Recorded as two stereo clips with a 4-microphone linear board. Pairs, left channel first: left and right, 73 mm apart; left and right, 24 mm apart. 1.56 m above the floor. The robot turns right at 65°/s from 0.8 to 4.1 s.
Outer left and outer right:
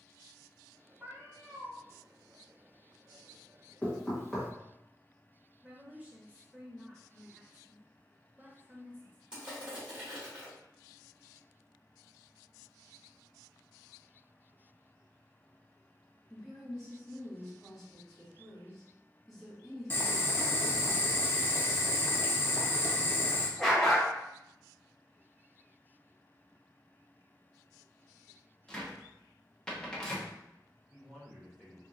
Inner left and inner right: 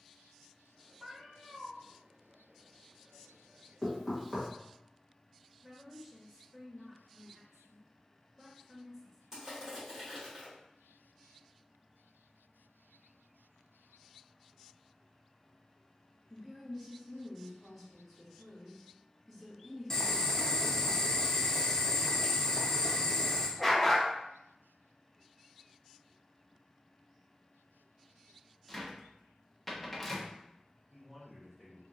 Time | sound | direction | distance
1.0 | a cat meowing | 20° right | 1.8 m
3.8 | knocking | 20° left (ahead or behind) | 1.0 m
5.6 | a woman speaking | 15° right (ahead or behind) | 0.5 m
9.3 | crushing | 15° right (ahead or behind) | 1.9 m
16.3 | a woman speaking | centre (ahead or behind) | 1.9 m
19.9 | boiling | 30° left (ahead or behind) | 0.6 m
23.6 | a dog barking | 5° left (ahead or behind) | 1.0 m
28.7 | a cupboard door | 10° left (ahead or behind) | 0.7 m
30.9 | a man speaking | 10° right (ahead or behind) | 1.6 m